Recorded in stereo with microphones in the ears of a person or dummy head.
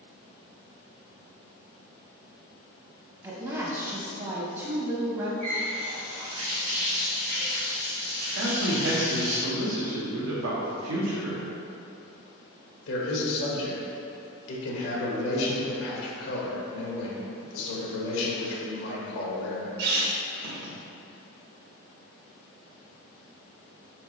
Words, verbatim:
At last she spied two little rebel. Ashley Hess is solicitude about the future. There is a subject. It can have a relation to a patch of color, knowing the sort of relation which we might call rare.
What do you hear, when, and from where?
3.2 s a woman speaking: 20° right (ahead or behind), 0.7 m
5.4 s a running tap: 40° right (ahead or behind), 1.0 m
8.4 s a man speaking: 80° right, 1.0 m
12.9 s a man speaking: 75° left (ahead or behind), 1.2 m
19.8 s a squeak: 65° right (ahead or behind), 0.9 m